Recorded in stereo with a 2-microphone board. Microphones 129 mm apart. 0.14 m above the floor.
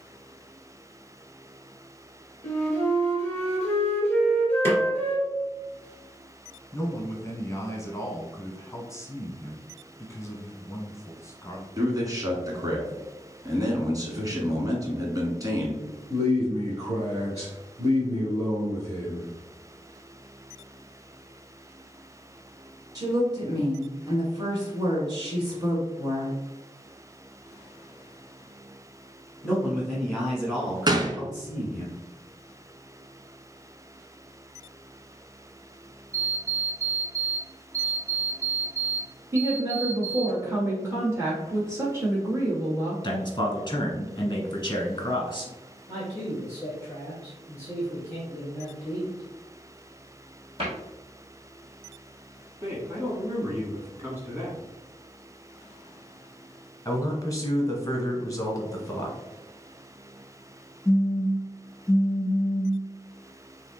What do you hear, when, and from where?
2.4 s a flute: 15° left (ahead or behind), 1.8 m
4.7 s a snare drum: 15° left (ahead or behind), 1.5 m
6.7 s a man speaking: 20° left (ahead or behind), 1.2 m
11.8 s a man speaking: 30° right (ahead or behind), 1.3 m
16.1 s a man speaking: 35° right (ahead or behind), 1.5 m
22.9 s a woman speaking: 35° right (ahead or behind), 1.7 m
29.4 s a man speaking: 5° right (ahead or behind), 1.7 m
30.9 s a gunshot: 35° right (ahead or behind), 0.7 m
36.1 s an alarm clock: 25° right (ahead or behind), 1.8 m
39.3 s a woman speaking: 20° right (ahead or behind), 1.7 m
43.0 s a man speaking: 35° left (ahead or behind), 1.3 m
45.9 s a man speaking: 20° left (ahead or behind), 2 m
50.6 s a cupboard door: 45° right (ahead or behind), 2 m
52.6 s a man speaking: 20° right (ahead or behind), 1.5 m
56.9 s a man speaking: 25° left (ahead or behind), 1.1 m
60.9 s a phone buzzing: 30° left (ahead or behind), 1.1 m